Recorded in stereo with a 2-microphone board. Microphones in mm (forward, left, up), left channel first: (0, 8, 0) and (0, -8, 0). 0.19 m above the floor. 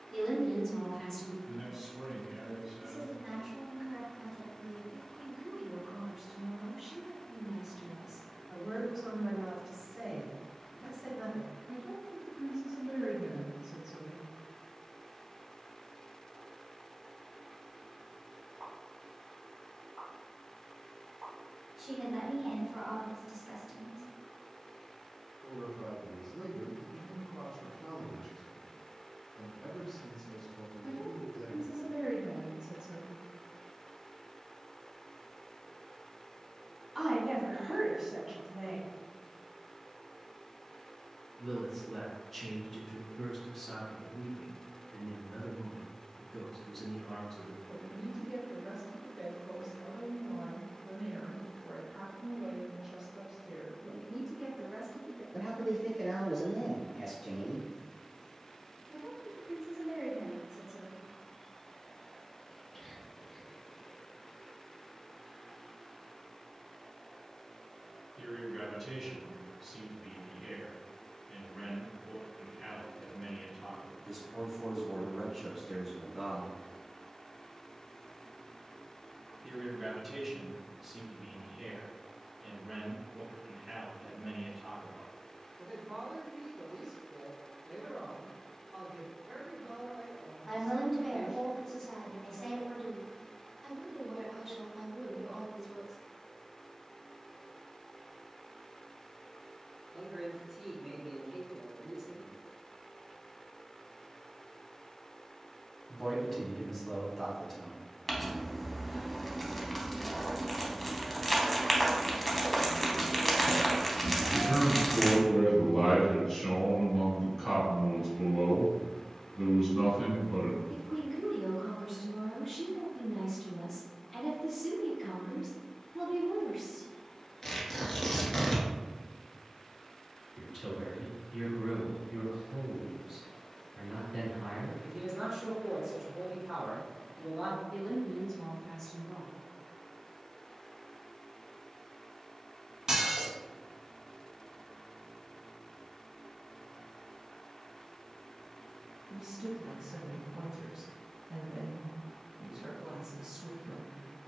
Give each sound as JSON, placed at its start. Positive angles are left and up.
{"t": 0.1, "sound": "a woman speaking", "side_deg": 30, "distance_m": 1.2}
{"t": 1.5, "sound": "a man speaking", "side_deg": -15, "distance_m": 1.0}
{"t": 2.8, "sound": "a woman speaking", "side_deg": -15, "distance_m": 1.3}
{"t": 4.9, "sound": "a woman speaking", "side_deg": -5, "distance_m": 1.4}
{"t": 8.5, "sound": "a woman speaking", "side_deg": 5, "distance_m": 1.6}
{"t": 11.7, "sound": "a woman speaking", "side_deg": -30, "distance_m": 1.6}
{"t": 18.6, "sound": "a pop", "side_deg": -40, "distance_m": 0.9}
{"t": 21.8, "sound": "a woman speaking", "side_deg": -15, "distance_m": 1.2}
{"t": 25.4, "sound": "a man speaking", "side_deg": 20, "distance_m": 1.8}
{"t": 30.8, "sound": "a woman speaking", "side_deg": -50, "distance_m": 1.4}
{"t": 37.0, "sound": "a woman speaking", "side_deg": -15, "distance_m": 1.1}
{"t": 41.4, "sound": "a man speaking", "side_deg": 10, "distance_m": 1.4}
{"t": 47.7, "sound": "a woman speaking", "side_deg": -25, "distance_m": 1.5}
{"t": 53.8, "sound": "a woman speaking", "side_deg": -15, "distance_m": 1.2}
{"t": 55.3, "sound": "a man speaking", "side_deg": 20, "distance_m": 1.7}
{"t": 58.9, "sound": "a woman speaking", "side_deg": -5, "distance_m": 1.4}
{"t": 62.5, "sound": "whispering", "side_deg": 20, "distance_m": 1.2}
{"t": 68.2, "sound": "a man speaking", "side_deg": 10, "distance_m": 1.5}
{"t": 74.0, "sound": "a man speaking", "side_deg": 10, "distance_m": 1.4}
{"t": 79.4, "sound": "a man speaking", "side_deg": 10, "distance_m": 1.0}
{"t": 85.6, "sound": "a woman speaking", "side_deg": -25, "distance_m": 1.3}
{"t": 90.5, "sound": "a woman speaking", "side_deg": 20, "distance_m": 1.1}
{"t": 93.6, "sound": "a woman speaking", "side_deg": -15, "distance_m": 1.1}
{"t": 99.9, "sound": "a man speaking", "side_deg": -25, "distance_m": 1.3}
{"t": 105.9, "sound": "a man speaking", "side_deg": 15, "distance_m": 1.0}
{"t": 108.1, "sound": "crumpling", "side_deg": 10, "distance_m": 0.5}
{"t": 114.3, "sound": "a man speaking", "side_deg": 25, "distance_m": 1.5}
{"t": 120.7, "sound": "a woman speaking", "side_deg": 15, "distance_m": 1.7}
{"t": 127.4, "sound": "tearing paper", "side_deg": 35, "distance_m": 0.7}
{"t": 130.4, "sound": "a man speaking", "side_deg": 25, "distance_m": 1.8}
{"t": 134.8, "sound": "a man speaking", "side_deg": -20, "distance_m": 1.1}
{"t": 137.7, "sound": "a woman speaking", "side_deg": 25, "distance_m": 1.0}
{"t": 142.9, "sound": "dishes clattering", "side_deg": -40, "distance_m": 1.1}
{"t": 149.1, "sound": "a woman speaking", "side_deg": -35, "distance_m": 1.8}